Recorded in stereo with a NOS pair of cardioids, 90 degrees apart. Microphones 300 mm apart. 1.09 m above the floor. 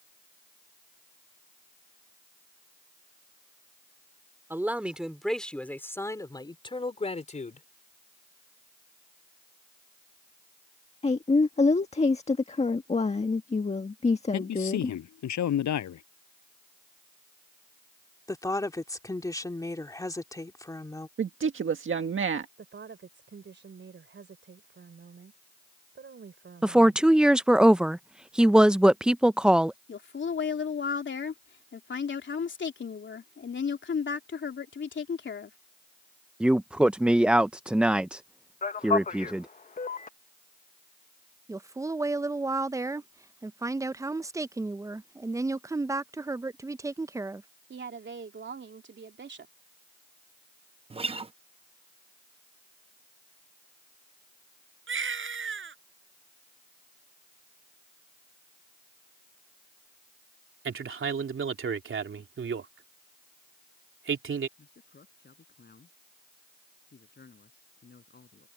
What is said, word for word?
Allow me to embrace you as a sign of my eternal gratitude. Hayton, a little taste of the currant wine, if you will be so good. Can't you see him and show him the diary? The thought of its condition made her hesitate for a moment. Ridiculous young man. The thought of its condition made her hesitate for a moment, but only for a Before moment. two years were over, he was what people call... You'll fool away a little while there and find out how mistaken you were, and then you'll come back to Herbert to be taken care of. You put me out tonight, he repeated. You'll fool away a little while there and find out how mistaken you were, and then you'll come back to Herbert to be taken care of. He had a vague longing to be a bishop. Entered Highland Military Academy, New York. eighteen... Mister Crook shall be clown. He's a journalist. He knows all the...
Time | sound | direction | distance
4.5 | a man speaking | 10° right | ?
11.0 | a woman speaking | 20° left | ?
14.3 | a man speaking | 65° left | ?
18.3 | a woman speaking | 10° left | ?
21.2 | a woman speaking | 45° right | ?
22.6 | a woman speaking | 40° right | ?
26.6 | a woman speaking | 5° right | ?
29.9 | a woman speaking | 40° left | ?
36.4 | a man speaking | 5° right | ?
38.6 | a man speaking | 25° left | ?
41.5 | a woman speaking | 10° right | ?
47.7 | a woman speaking | 40° right | ?
50.9 | a guitar | 20° right | ?
54.9 | a baby crying | 40° right | ?
60.6 | a man speaking | 45° right | ?
64.6 | a man speaking | 35° left | ?